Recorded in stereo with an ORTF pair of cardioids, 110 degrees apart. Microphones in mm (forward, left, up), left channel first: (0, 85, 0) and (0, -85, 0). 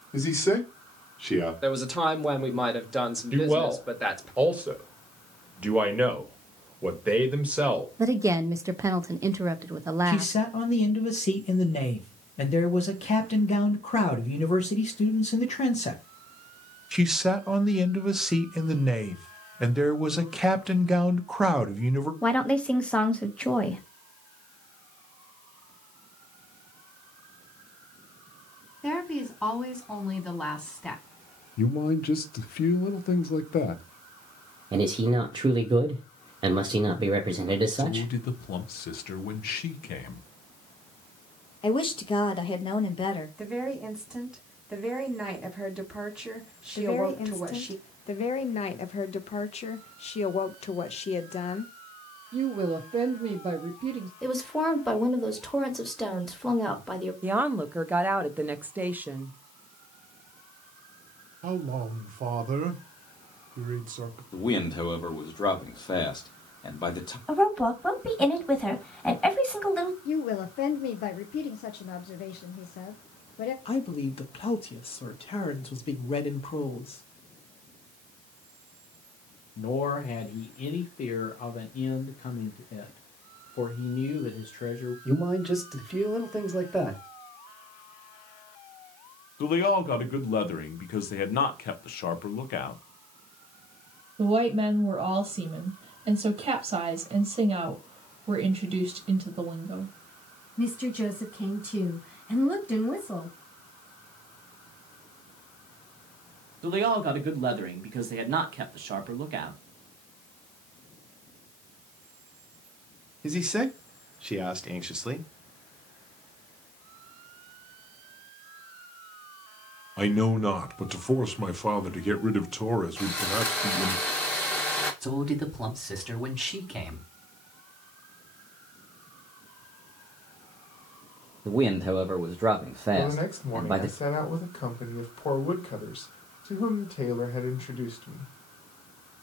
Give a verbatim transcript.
Is he sick? She asked. There was a time when we might have done some do business, well. But that's... Also, do I know what they themselves... But again, Mister Pendleton interrupted with a laugh. She sat on the end of a seat in the nave, and there was a captain-gowned crowd of university students in the transept. She sat on the end of a seat in the nave, and there was a captain-gowned crowd of university... Why don't they sing songs of joy? Therapy is always only the last step. You mind just a few little things like that? And is he not truly good? And must he not be represented as such? So did the plump sister when she came. I wish to God I had known him better. The very instant, the very night of her departure, she awoke instant, to what she... The very night of her departure, she awoke to what she had done. You will offend me by repeating... It was formed by one of those torrents of stones flung out by the... The onlooker got out at the next station. How long, Father? Queried Sarka. The wind, however, was dropping fast, and by the time... A rope-walk won't be in it with her, and every single little... You will offend me by repeating such an observation, he said. But if... I believe the Plautius, or Terence, was being read in prose. Nor had he any fear of an end coming to it, for he knew that his treasure... You mind just a few little things like that? So they all got a good leathering because they had not kept the sharper lookout. The white men were all seamen, and so capsize and sing out were introduced into the lingo. Mister Joseph came too, and looked and whistled. So they all got a good leathering because they had not kept the sharper lookout. Is he sick? She asked anxiously. I know not, but to force my father to get rid of Torres would perhaps be... So did the plump sister when she came. The wind, however, was dropping fast. Well, the next morning by the... I set out with a company of poor woodcutters, to whom the tailor had introduced me.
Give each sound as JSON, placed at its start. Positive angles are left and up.
{"t": 0.1, "sound": "a man speaking", "azimuth_deg": 20, "distance_m": 1.4}
{"t": 1.6, "sound": "a man speaking", "azimuth_deg": 0, "distance_m": 1.2}
{"t": 3.3, "sound": "a man speaking", "azimuth_deg": -10, "distance_m": 1.1}
{"t": 8.0, "sound": "a woman speaking", "azimuth_deg": -15, "distance_m": 0.5}
{"t": 10.1, "sound": "a man speaking", "azimuth_deg": 45, "distance_m": 0.7}
{"t": 16.9, "sound": "a man speaking", "azimuth_deg": 0, "distance_m": 0.7}
{"t": 22.2, "sound": "a woman speaking", "azimuth_deg": 5, "distance_m": 0.8}
{"t": 28.8, "sound": "a woman speaking", "azimuth_deg": 5, "distance_m": 1.7}
{"t": 31.6, "sound": "a man speaking", "azimuth_deg": 65, "distance_m": 0.6}
{"t": 34.7, "sound": "a man speaking", "azimuth_deg": -25, "distance_m": 0.6}
{"t": 37.8, "sound": "a man speaking", "azimuth_deg": 70, "distance_m": 0.8}
{"t": 41.6, "sound": "a woman speaking", "azimuth_deg": 30, "distance_m": 0.8}
{"t": 43.4, "sound": "a woman speaking", "azimuth_deg": -5, "distance_m": 1.4}
{"t": 46.8, "sound": "a woman speaking", "azimuth_deg": 40, "distance_m": 0.7}
{"t": 52.3, "sound": "a woman speaking", "azimuth_deg": -30, "distance_m": 0.7}
{"t": 54.2, "sound": "a woman speaking", "azimuth_deg": 0, "distance_m": 1.3}
{"t": 57.2, "sound": "a woman speaking", "azimuth_deg": -10, "distance_m": 0.5}
{"t": 61.4, "sound": "a man speaking", "azimuth_deg": -55, "distance_m": 0.8}
{"t": 64.3, "sound": "a man speaking", "azimuth_deg": 25, "distance_m": 1.1}
{"t": 67.3, "sound": "a woman speaking", "azimuth_deg": 5, "distance_m": 1.6}
{"t": 70.0, "sound": "a woman speaking", "azimuth_deg": 70, "distance_m": 0.5}
{"t": 73.7, "sound": "a woman speaking", "azimuth_deg": 35, "distance_m": 0.9}
{"t": 79.6, "sound": "a man speaking", "azimuth_deg": 50, "distance_m": 0.8}
{"t": 85.0, "sound": "a man speaking", "azimuth_deg": 0, "distance_m": 1.3}
{"t": 89.4, "sound": "a man speaking", "azimuth_deg": 70, "distance_m": 0.7}
{"t": 94.2, "sound": "a woman speaking", "azimuth_deg": -35, "distance_m": 1.1}
{"t": 100.6, "sound": "a woman speaking", "azimuth_deg": 10, "distance_m": 1.6}
{"t": 106.6, "sound": "a man speaking", "azimuth_deg": -65, "distance_m": 1.1}
{"t": 113.2, "sound": "a man speaking", "azimuth_deg": -5, "distance_m": 0.8}
{"t": 120.0, "sound": "a man speaking", "azimuth_deg": 0, "distance_m": 0.8}
{"t": 123.0, "sound": "sawing", "azimuth_deg": 10, "distance_m": 1.3}
{"t": 125.0, "sound": "a man speaking", "azimuth_deg": 0, "distance_m": 1.5}
{"t": 131.4, "sound": "a man speaking", "azimuth_deg": -15, "distance_m": 0.5}
{"t": 132.9, "sound": "a man speaking", "azimuth_deg": 35, "distance_m": 1.3}